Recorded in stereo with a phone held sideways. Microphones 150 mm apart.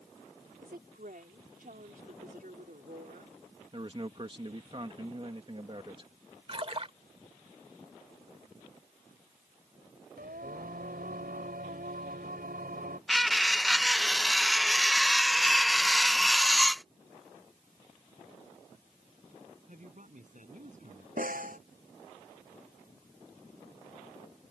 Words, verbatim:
Is it Gray who challenged the visitor with Aurora? There was no person to be found who knew anything about it. Have you brought me sad news here?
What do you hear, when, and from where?
0.6 s a woman speaking: 70° right (ahead or behind)
3.7 s a man speaking: 35° right (ahead or behind)
6.5 s a splash: 40° right (ahead or behind)
10.2 s singing: 80° right
13.1 s cutlery clinking: centre (ahead or behind)
19.7 s a man speaking: 55° right (ahead or behind)
21.2 s a snare drum: 65° right (ahead or behind)